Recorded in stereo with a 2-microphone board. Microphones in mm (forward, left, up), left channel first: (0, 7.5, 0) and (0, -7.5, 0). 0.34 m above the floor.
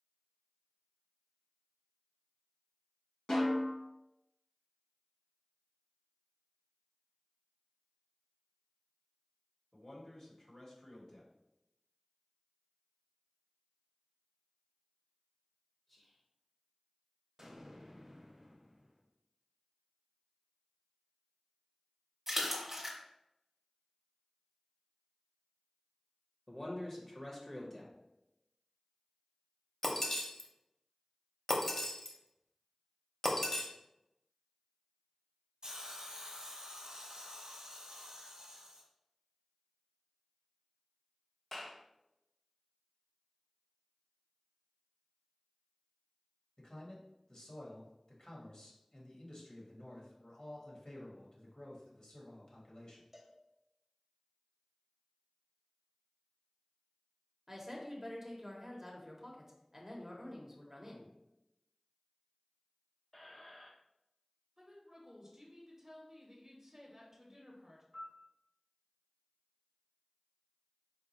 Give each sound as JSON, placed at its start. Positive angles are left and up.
{"t": 3.3, "sound": "a snare drum", "side_deg": 50, "distance_m": 2.0}
{"t": 9.7, "sound": "a man speaking", "side_deg": 40, "distance_m": 1.5}
{"t": 15.9, "sound": "whispering", "side_deg": 10, "distance_m": 1.1}
{"t": 17.4, "sound": "an explosion", "side_deg": -25, "distance_m": 1.3}
{"t": 22.3, "sound": "a splash", "side_deg": -15, "distance_m": 1.3}
{"t": 26.5, "sound": "a man speaking", "side_deg": 20, "distance_m": 1.0}
{"t": 29.8, "sound": "breaking glass", "side_deg": 30, "distance_m": 0.7}
{"t": 35.6, "sound": "a hiss", "side_deg": -55, "distance_m": 1.0}
{"t": 41.5, "sound": "a clap", "side_deg": 30, "distance_m": 1.4}
{"t": 46.6, "sound": "a man speaking", "side_deg": 50, "distance_m": 1.4}
{"t": 53.1, "sound": "a cowbell", "side_deg": -20, "distance_m": 0.8}
{"t": 57.5, "sound": "a woman speaking", "side_deg": -20, "distance_m": 0.9}
{"t": 63.1, "sound": "a squeak", "side_deg": 25, "distance_m": 0.9}
{"t": 64.6, "sound": "a woman speaking", "side_deg": -20, "distance_m": 1.1}
{"t": 67.9, "sound": "a piano", "side_deg": 20, "distance_m": 2.0}